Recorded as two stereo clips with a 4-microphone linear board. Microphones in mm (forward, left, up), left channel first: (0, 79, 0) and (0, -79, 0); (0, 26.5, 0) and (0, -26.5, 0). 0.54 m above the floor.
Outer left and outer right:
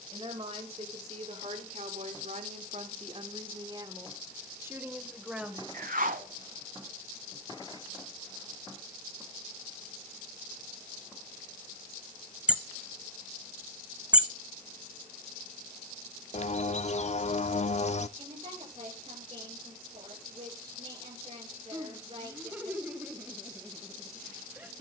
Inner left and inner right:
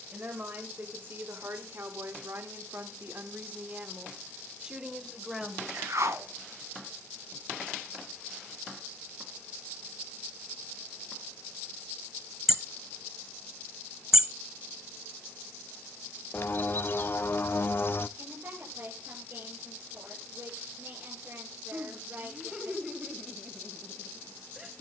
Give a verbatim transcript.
In their minds, they could see the hardy cowboys riding in front of the unreasoning animals, shooting into the ground.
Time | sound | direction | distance
0.1 | a woman speaking | 40° right (ahead or behind) | 3 m
5.7 | a whoosh | 65° right (ahead or behind) | 1.2 m
12.5 | hammering | 5° right (ahead or behind) | 0.8 m
16.3 | a bird | 45° left (ahead or behind) | 0.5 m
18.2 | a woman speaking | 40° right (ahead or behind) | 10 m
21.7 | laughter | 10° right (ahead or behind) | 3 m